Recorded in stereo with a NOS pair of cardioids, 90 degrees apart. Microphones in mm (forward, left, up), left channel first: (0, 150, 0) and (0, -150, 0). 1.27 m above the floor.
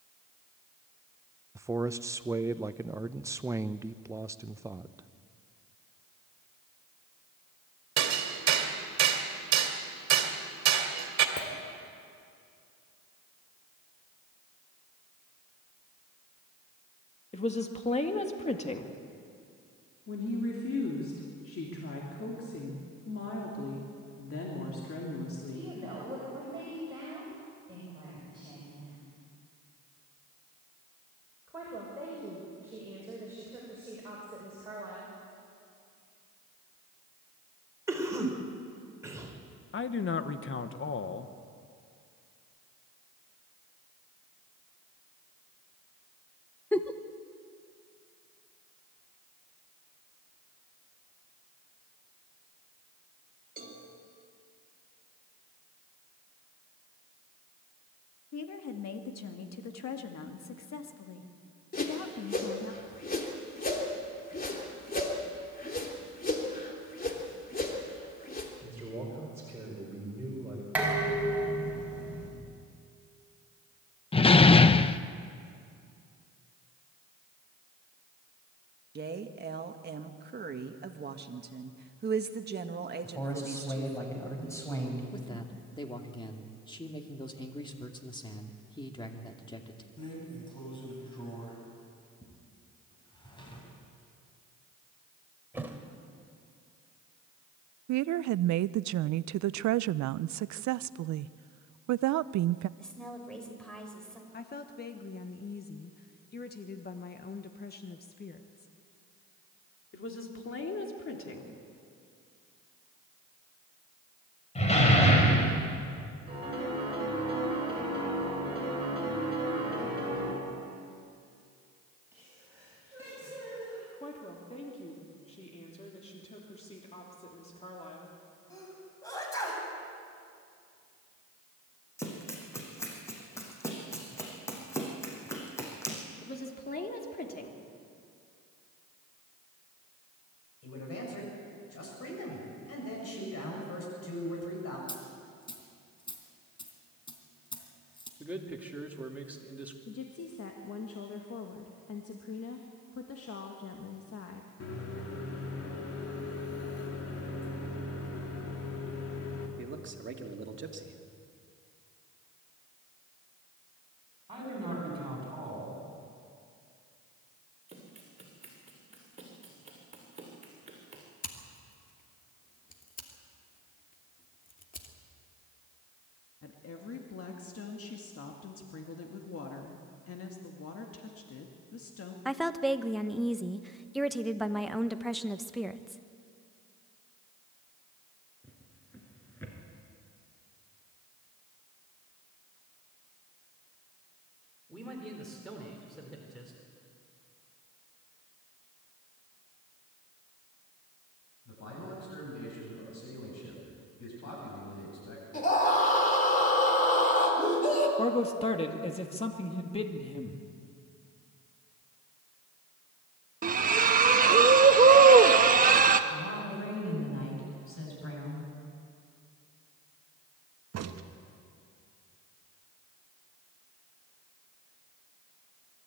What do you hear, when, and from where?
1.6 s a man speaking: 10° right, 0.8 m
8.0 s hammering: 70° right, 2.5 m
11.4 s a clink: 50° left, 3 m
17.3 s a woman speaking: 20° left, 2 m
20.1 s a woman speaking: 45° left, 3 m
25.5 s a woman speaking: 15° right, 6.5 m
31.5 s a woman speaking: 10° right, 6.5 m
37.9 s a cough: 10° right, 4.5 m
39.7 s a man speaking: 45° left, 1.3 m
46.7 s a giggle: 5° left, 1.1 m
53.6 s a cowbell: 30° right, 4 m
58.3 s a woman speaking: 60° left, 2.0 m
61.7 s a whoosh: 30° left, 3 m
68.6 s a man speaking: 10° right, 5 m
70.8 s dishes clattering: 5° right, 5 m
74.1 s a door slam: 20° left, 0.6 m
79.0 s a woman speaking: 35° right, 1.6 m
83.0 s a man speaking: 10° left, 6 m
85.1 s a man speaking: 15° left, 2.5 m
90.0 s a drawer: 15° left, 5.5 m
95.5 s a thud: 5° right, 2.5 m
97.9 s a woman speaking: 70° right, 0.5 m
102.8 s a woman speaking: straight ahead, 4.5 m
104.3 s a woman speaking: 35° left, 1.3 m
109.9 s a woman speaking: 45° left, 3 m
114.5 s a door slam: 20° left, 4.5 m
116.3 s a piano: 20° right, 8.5 m
122.1 s a sneeze: 10° right, 8.5 m
123.9 s a woman speaking: 20° left, 3.5 m
128.5 s a sneeze: 10° left, 7 m
132.0 s running footsteps: 10° left, 4.5 m
136.2 s a woman speaking: 30° left, 3 m
140.6 s a man speaking: 50° left, 8 m
144.9 s a dropped coin: 15° left, 3 m
148.2 s a man speaking: 5° right, 3 m
149.9 s a woman speaking: 50° left, 1.8 m
154.6 s a microwave: 50° left, 3 m
159.6 s a man speaking: 40° right, 2.5 m
164.3 s a man speaking: 15° right, 9 m
167.7 s running footsteps: 20° right, 6 m
171.2 s scissors: 30° left, 2.5 m
176.4 s a woman speaking: 50° left, 1.9 m
182.2 s a woman speaking: straight ahead, 1.1 m
188.4 s a drawer: 5° left, 4 m
194.7 s a man speaking: straight ahead, 4 m
201.4 s a man speaking: 60° left, 8.5 m
205.3 s a scream: 25° left, 5 m
208.0 s a man speaking: 20° left, 2 m
213.4 s a splash: 30° right, 1.2 m
216.1 s a woman speaking: 45° left, 8.5 m
220.7 s a crack: 60° right, 1.3 m